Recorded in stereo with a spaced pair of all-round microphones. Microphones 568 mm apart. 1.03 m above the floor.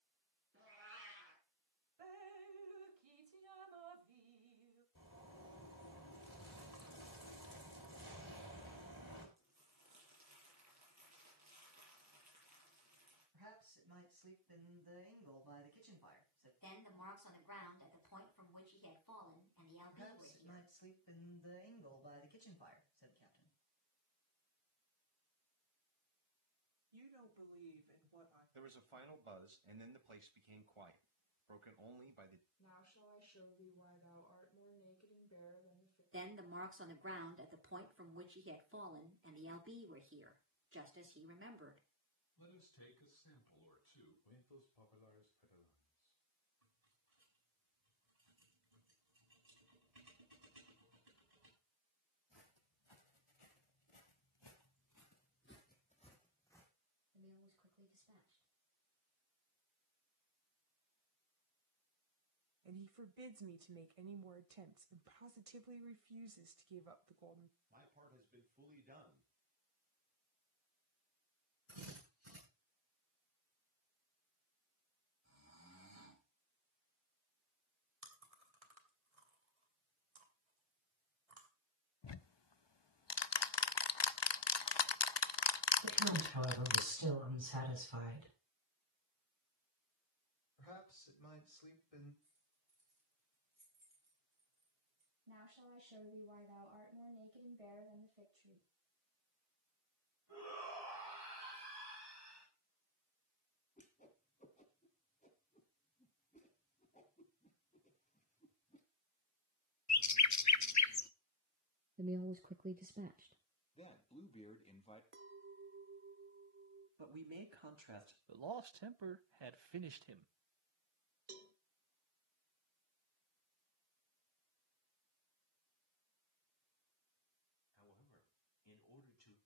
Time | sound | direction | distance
0.5 | a cat meowing | 20° right (ahead or behind) | 5.5 m
2.0 | dripping | 70° right (ahead or behind) | 1.3 m
5.0 | a zipper | 35° left (ahead or behind) | 5 m
9.4 | crumpling | 25° right (ahead or behind) | 6.5 m
13.3 | a man speaking | 35° right (ahead or behind) | 7 m
16.6 | a woman speaking | 35° left (ahead or behind) | 4.5 m
19.9 | a man speaking | 45° left (ahead or behind) | 4 m
26.9 | a woman speaking | 65° right (ahead or behind) | 3.5 m
28.6 | a man speaking | 55° right (ahead or behind) | 1.5 m
32.6 | a woman speaking | 25° left (ahead or behind) | 4.5 m
36.1 | a woman speaking | 20° right (ahead or behind) | 2.5 m
42.4 | a man speaking | 40° left (ahead or behind) | 4 m
44.2 | a man speaking | 85° left | 2.5 m
46.6 | a rattle | 80° right | 8.5 m
52.3 | footsteps | 45° left (ahead or behind) | 3 m
57.1 | a woman speaking | 65° right (ahead or behind) | 7.5 m
62.6 | a woman speaking | 65° right (ahead or behind) | 1.0 m
67.7 | a man speaking | 15° right (ahead or behind) | 4.5 m
71.7 | a drill | 55° right (ahead or behind) | 8 m
75.2 | snoring | 25° left (ahead or behind) | 4 m
78.0 | chewing | 80° right | 2.5 m
82.0 | ticking | 50° left (ahead or behind) | 0.6 m
85.8 | a woman speaking | 50° right (ahead or behind) | 9 m
90.6 | a man speaking | 70° left (ahead or behind) | 3 m
92.2 | keys jangling | 75° right (ahead or behind) | 5 m
95.3 | a woman speaking | 65° right (ahead or behind) | 8 m
100.3 | a shout | 40° right (ahead or behind) | 6.5 m
103.8 | a whoosh | 15° left (ahead or behind) | 2 m
109.9 | a bird | 30° left (ahead or behind) | 0.5 m
112.0 | a woman speaking | 15° right (ahead or behind) | 0.8 m
113.8 | a man speaking | 10° left (ahead or behind) | 2 m
115.1 | a clink | 20° right (ahead or behind) | 0.7 m
117.0 | a man speaking | 50° right (ahead or behind) | 1.6 m
118.3 | a man speaking | 50° right (ahead or behind) | 0.6 m
121.3 | a cowbell | 90° right | 1.0 m
127.7 | a man speaking | 45° left (ahead or behind) | 3.5 m